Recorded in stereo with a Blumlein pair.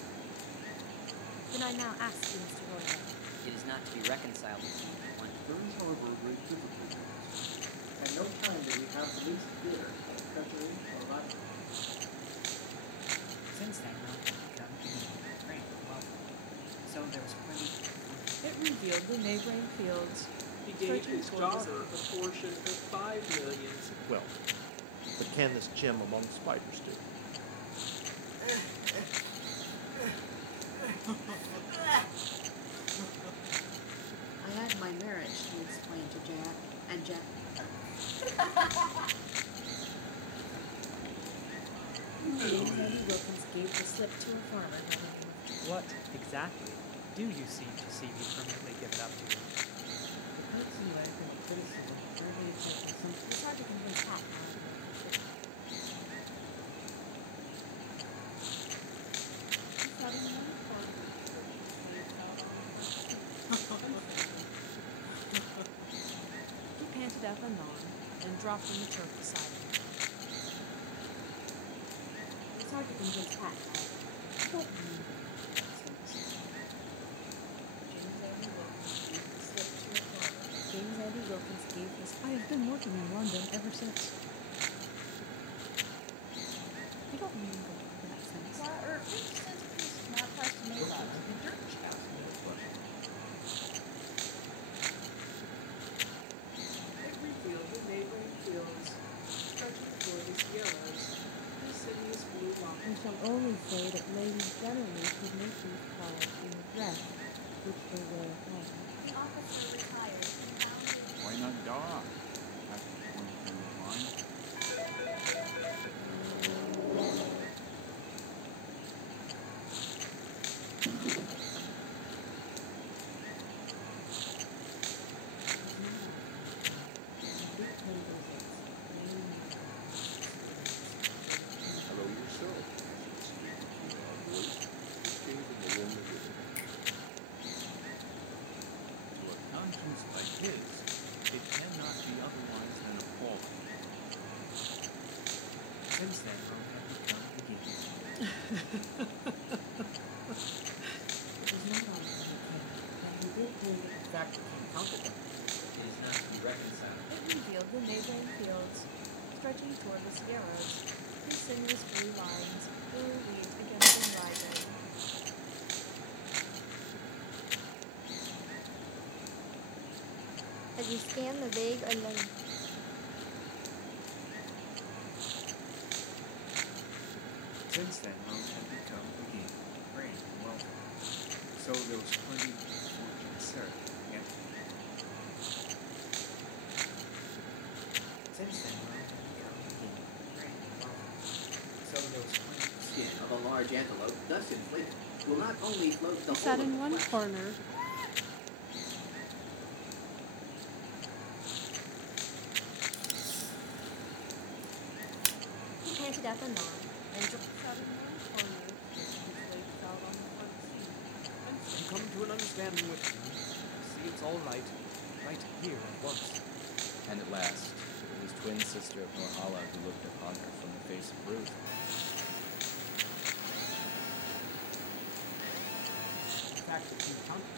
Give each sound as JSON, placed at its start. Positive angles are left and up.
{"t": 1.5, "sound": "a woman speaking", "azimuth_deg": 45, "distance_m": 0.6}
{"t": 3.4, "sound": "a man speaking", "azimuth_deg": -50, "distance_m": 0.8}
{"t": 5.5, "sound": "a man speaking", "azimuth_deg": -65, "distance_m": 0.9}
{"t": 8.0, "sound": "a man speaking", "azimuth_deg": 65, "distance_m": 2.5}
{"t": 13.5, "sound": "a man speaking", "azimuth_deg": 30, "distance_m": 1.9}
{"t": 18.4, "sound": "a woman speaking", "azimuth_deg": -55, "distance_m": 0.8}
{"t": 20.7, "sound": "a woman speaking", "azimuth_deg": 35, "distance_m": 1.5}
{"t": 24.1, "sound": "a man speaking", "azimuth_deg": -65, "distance_m": 0.6}
{"t": 28.4, "sound": "crying", "azimuth_deg": -65, "distance_m": 1.2}
{"t": 31.1, "sound": "laughter", "azimuth_deg": -15, "distance_m": 0.6}
{"t": 34.4, "sound": "a woman speaking", "azimuth_deg": 35, "distance_m": 2.5}
{"t": 37.3, "sound": "laughter", "azimuth_deg": 50, "distance_m": 3.0}
{"t": 42.5, "sound": "a woman speaking", "azimuth_deg": 65, "distance_m": 1.0}
{"t": 45.6, "sound": "a man speaking", "azimuth_deg": 20, "distance_m": 0.7}
{"t": 50.4, "sound": "a man speaking", "azimuth_deg": 70, "distance_m": 0.8}
{"t": 53.3, "sound": "a woman speaking", "azimuth_deg": 60, "distance_m": 0.8}
{"t": 59.8, "sound": "a woman speaking", "azimuth_deg": 70, "distance_m": 2.0}
{"t": 63.5, "sound": "laughter", "azimuth_deg": 60, "distance_m": 0.7}
{"t": 66.8, "sound": "a woman speaking", "azimuth_deg": -50, "distance_m": 0.5}
{"t": 72.5, "sound": "a woman speaking", "azimuth_deg": 40, "distance_m": 1.6}
{"t": 74.4, "sound": "a woman speaking", "azimuth_deg": 50, "distance_m": 2.0}
{"t": 77.9, "sound": "a woman speaking", "azimuth_deg": 50, "distance_m": 3.0}
{"t": 80.7, "sound": "a woman speaking", "azimuth_deg": 15, "distance_m": 0.6}
{"t": 82.2, "sound": "a woman speaking", "azimuth_deg": 40, "distance_m": 0.5}
{"t": 87.1, "sound": "a woman speaking", "azimuth_deg": -15, "distance_m": 0.6}
{"t": 88.6, "sound": "a woman speaking", "azimuth_deg": 30, "distance_m": 1.9}
{"t": 90.8, "sound": "a man speaking", "azimuth_deg": 65, "distance_m": 1.4}
{"t": 97.0, "sound": "a woman speaking", "azimuth_deg": 55, "distance_m": 2.5}
{"t": 102.8, "sound": "a woman speaking", "azimuth_deg": 45, "distance_m": 0.5}
{"t": 109.0, "sound": "a woman speaking", "azimuth_deg": 70, "distance_m": 1.6}
{"t": 111.2, "sound": "a man speaking", "azimuth_deg": -35, "distance_m": 0.5}
{"t": 114.6, "sound": "a phone ringing", "azimuth_deg": 60, "distance_m": 2.0}
{"t": 116.0, "sound": "a microwave", "azimuth_deg": 60, "distance_m": 1.0}
{"t": 120.8, "sound": "a drawer", "azimuth_deg": -25, "distance_m": 0.7}
{"t": 125.5, "sound": "a woman speaking", "azimuth_deg": 70, "distance_m": 1.2}
{"t": 131.9, "sound": "a man speaking", "azimuth_deg": -55, "distance_m": 0.9}
{"t": 136.6, "sound": "a finger snap", "azimuth_deg": 60, "distance_m": 1.4}
{"t": 139.2, "sound": "a man speaking", "azimuth_deg": -65, "distance_m": 0.5}
{"t": 145.9, "sound": "a man speaking", "azimuth_deg": 60, "distance_m": 1.1}
{"t": 148.0, "sound": "a giggle", "azimuth_deg": -5, "distance_m": 0.9}
{"t": 151.4, "sound": "a woman speaking", "azimuth_deg": 70, "distance_m": 1.5}
{"t": 154.0, "sound": "a man speaking", "azimuth_deg": -50, "distance_m": 1.1}
{"t": 155.8, "sound": "a man speaking", "azimuth_deg": 70, "distance_m": 1.9}
{"t": 157.1, "sound": "a woman speaking", "azimuth_deg": -60, "distance_m": 0.7}
{"t": 163.8, "sound": "breaking glass", "azimuth_deg": 10, "distance_m": 1.1}
{"t": 170.8, "sound": "a woman speaking", "azimuth_deg": -10, "distance_m": 1.1}
{"t": 177.7, "sound": "a man speaking", "azimuth_deg": 45, "distance_m": 1.3}
{"t": 188.3, "sound": "a man speaking", "azimuth_deg": 45, "distance_m": 1.9}
{"t": 192.8, "sound": "a man speaking", "azimuth_deg": 65, "distance_m": 2.5}
{"t": 196.3, "sound": "a woman speaking", "azimuth_deg": -5, "distance_m": 0.8}
{"t": 197.7, "sound": "a baby crying", "azimuth_deg": 45, "distance_m": 3.0}
{"t": 202.9, "sound": "tape being pulled", "azimuth_deg": -10, "distance_m": 1.0}
{"t": 205.8, "sound": "a woman speaking", "azimuth_deg": 25, "distance_m": 1.4}
{"t": 207.5, "sound": "a woman speaking", "azimuth_deg": 60, "distance_m": 0.8}
{"t": 211.8, "sound": "a man speaking", "azimuth_deg": 45, "distance_m": 0.6}
{"t": 217.1, "sound": "a man speaking", "azimuth_deg": 40, "distance_m": 0.9}
{"t": 221.7, "sound": "a phone buzzing", "azimuth_deg": 70, "distance_m": 0.8}
{"t": 226.5, "sound": "a man speaking", "azimuth_deg": 65, "distance_m": 1.1}